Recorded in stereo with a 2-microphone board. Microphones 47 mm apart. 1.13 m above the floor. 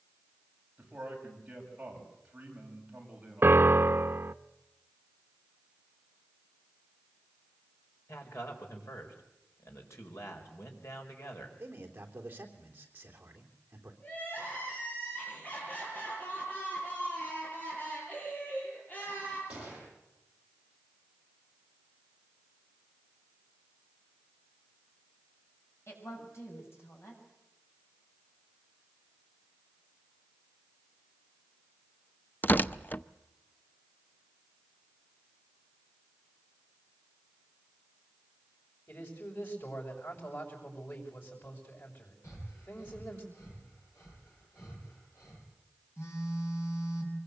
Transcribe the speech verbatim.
Before I could get up, three men tumbled in. Tad caught up with him first, and the two lads went down together. They may adopt other sentiments, said Harding, and put... It won't do, Mister Toller. It is through this door that ontological belief was supposed to enter. Things in the...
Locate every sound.
0.8 s a man speaking: 20° right (ahead or behind), 7 m
3.4 s a piano: 55° right (ahead or behind), 0.6 m
8.1 s a man speaking: 80° left, 4.5 m
11.6 s a man speaking: 40° right (ahead or behind), 3.5 m
14.0 s crying: 35° left (ahead or behind), 9.5 m
19.5 s a gunshot: 25° right (ahead or behind), 8 m
25.9 s a woman speaking: 60° left (ahead or behind), 7.5 m
32.4 s tearing paper: 40° left (ahead or behind), 0.6 m
38.9 s a man speaking: 60° left (ahead or behind), 6 m
42.2 s breathing: 70° left (ahead or behind), 9.5 m
46.0 s a phone buzzing: 70° left (ahead or behind), 6.5 m